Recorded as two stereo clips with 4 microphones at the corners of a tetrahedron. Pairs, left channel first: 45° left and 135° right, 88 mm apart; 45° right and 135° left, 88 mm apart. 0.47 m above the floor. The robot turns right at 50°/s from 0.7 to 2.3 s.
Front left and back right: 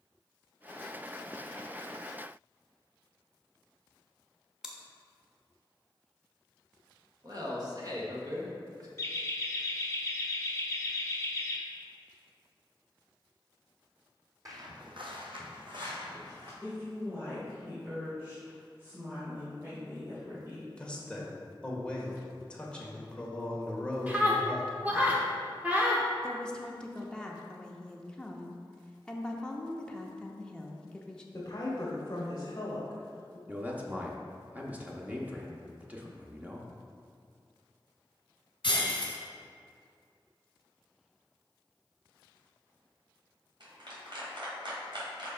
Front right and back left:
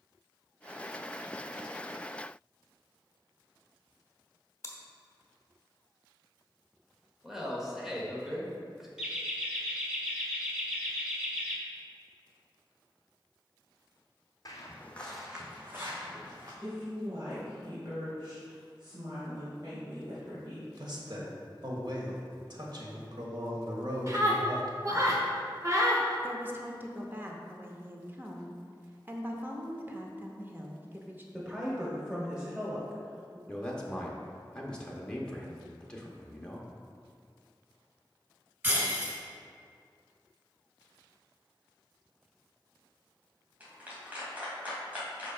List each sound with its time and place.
4.6 s chewing: 55° right, 1.0 m
7.2 s a man speaking: 145° right, 1.5 m
9.0 s laughter: 60° left, 1.2 m
14.4 s footsteps: 90° right, 1.3 m; by 16.5 s 175° right, 2.5 m
16.6 s a woman speaking: 165° left, 2.5 m
20.8 s a man speaking: 120° left, 1.4 m
24.1 s a scream: 160° left, 0.9 m
26.2 s a woman speaking: 115° left, 0.8 m
31.3 s a woman speaking: 55° left, 1.3 m
33.5 s a man speaking: 105° right, 0.8 m
38.6 s breaking glass: 65° left, 1.9 m
43.6 s a clap: 155° right, 2.5 m